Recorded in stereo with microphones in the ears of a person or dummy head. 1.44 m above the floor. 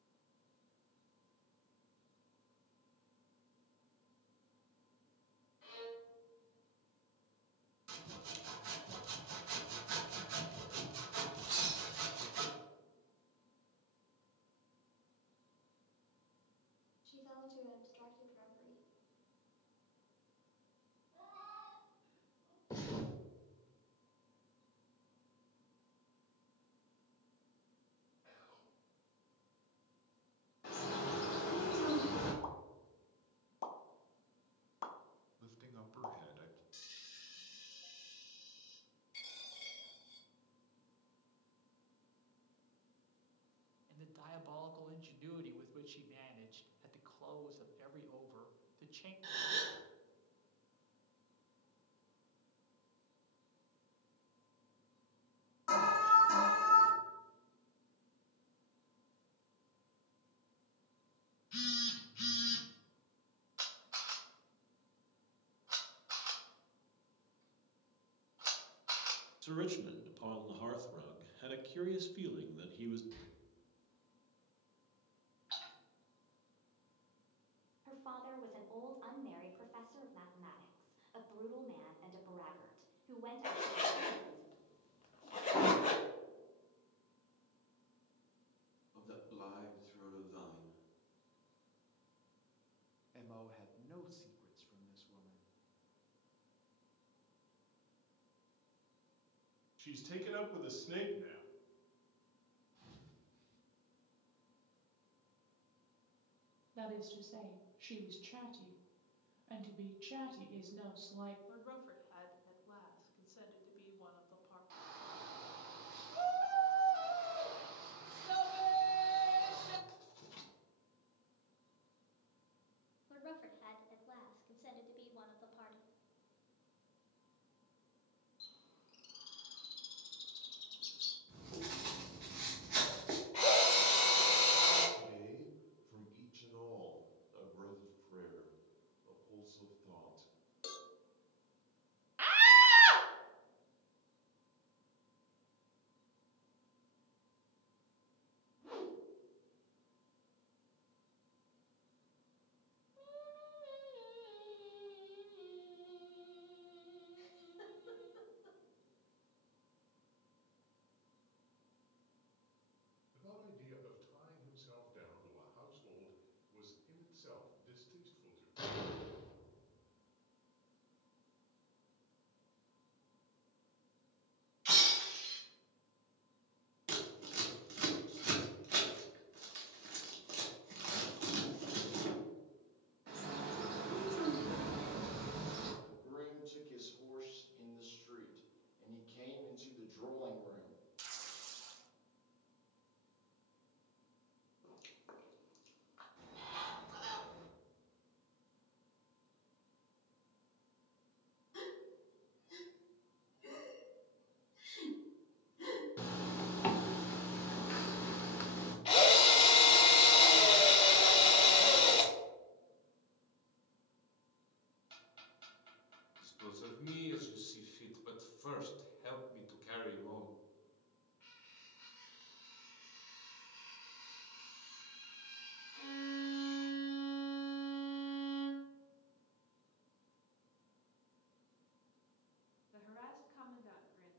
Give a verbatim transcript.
She fell into a distracted reverie. Lifting up her head, I... And the diabolical ingenuity with which he managed, at the close of every over, to change... Sir Richmond, upon the hearthrug, had a curious feeling that he was... Her father was an old, unmarried professor of mathematics, a brutal man and a braggart, who went out of that blithe throne of thine. M O had no secrets from this woman. She's taken up with a snake now. That is to say, she was chatty, and to be chatty is no slight. Lord Rufford had at last consented to be one of the party. Lord Rufford had at last consented to be one of the party. Yea, from each and all, a breath of prayer, a pulse of thought. The thought idea of tying himself down to a household was in itself distasteful to him. A groom took his horse in the street, and he came into the drawing room. Dispose of me as you see fit, but first help me to carry him home. The harassed commandant granted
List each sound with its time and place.
5.6 s a violin: 65° left (ahead or behind), 1.5 m
7.9 s sawing: 65° right (ahead or behind), 0.7 m
11.5 s breaking glass: 40° right (ahead or behind), 1.8 m
17.1 s a woman speaking: 80° left, 1.6 m
21.1 s a cat meowing: 25° right (ahead or behind), 0.9 m
22.7 s a thud: 15° left (ahead or behind), 1.0 m
28.2 s whispering: 15° left (ahead or behind), 0.7 m
30.6 s a bird: 55° left (ahead or behind), 1.4 m
32.4 s a pop: 60° left (ahead or behind), 0.6 m
35.4 s a man speaking: 70° right (ahead or behind), 0.7 m
36.7 s a dropped coin: 45° left (ahead or behind), 1.3 m
39.1 s a dropped coin: 50° left (ahead or behind), 2.0 m
43.9 s a man speaking: 80° right, 0.6 m
49.2 s a gasp: 40° right (ahead or behind), 1.7 m
55.7 s an alarm: 60° left (ahead or behind), 1.6 m
61.5 s a phone buzzing: 50° left (ahead or behind), 1.7 m
63.6 s a camera shutter: 20° right (ahead or behind), 0.6 m
69.4 s a man speaking: 50° right (ahead or behind), 0.6 m
73.1 s a door slam: 85° right, 2 m
75.5 s a splash: centre (ahead or behind), 1.2 m
77.8 s a woman speaking: 20° right (ahead or behind), 0.7 m
83.4 s a zipper: 35° left (ahead or behind), 0.5 m
85.5 s hammering: 40° left (ahead or behind), 2 m
88.9 s a man speaking: 75° left (ahead or behind), 1.3 m
93.1 s a man speaking: 5° left (ahead or behind), 0.6 m
99.8 s a man speaking: 45° right (ahead or behind), 1.0 m
102.8 s a thud: 40° right (ahead or behind), 2 m
106.8 s a woman speaking: 50° right (ahead or behind), 0.7 m
111.5 s a woman speaking: 80° left, 0.9 m
114.7 s a shout: 55° right (ahead or behind), 1.5 m
119.9 s writing: 55° left (ahead or behind), 1.0 m
123.1 s a woman speaking: 45° left (ahead or behind), 0.8 m
128.4 s a bird: 85° left, 0.6 m
131.3 s writing: 55° right (ahead or behind), 0.9 m
133.3 s a drill: 35° left (ahead or behind), 1.2 m
135.0 s a man speaking: 40° right (ahead or behind), 0.9 m
140.6 s a cowbell: 40° left (ahead or behind), 0.5 m
142.2 s a scream: 15° right (ahead or behind), 0.7 m
148.6 s a whoosh: 10° left (ahead or behind), 0.6 m
153.0 s singing: 15° left (ahead or behind), 0.7 m
157.2 s a giggle: 85° left, 1.7 m
163.1 s a man speaking: 40° right (ahead or behind), 1.3 m
168.6 s an explosion: 25° left (ahead or behind), 0.8 m
174.7 s breaking glass: 40° right (ahead or behind), 1.7 m
176.9 s scissors: 40° right (ahead or behind), 0.8 m
183.1 s a bird: 55° right (ahead or behind), 1.1 m
185.8 s a man speaking: 55° left (ahead or behind), 1.7 m
191.0 s tearing paper: 70° right (ahead or behind), 0.6 m
194.6 s a pop: 80° left, 1.2 m
196.2 s a bird: 65° right (ahead or behind), 2 m
201.5 s a gasp: 75° left (ahead or behind), 1.7 m
206.0 s a zipper: 5° left (ahead or behind), 0.7 m
208.8 s a drill: 30° left (ahead or behind), 0.6 m
214.9 s ticking: 15° right (ahead or behind), 1.1 m
216.2 s a man speaking: 70° left (ahead or behind), 1.2 m
221.2 s cutlery clinking: 10° left (ahead or behind), 0.9 m
225.8 s a violin: 55° left (ahead or behind), 2 m
232.7 s a woman speaking: 50° left (ahead or behind), 1.0 m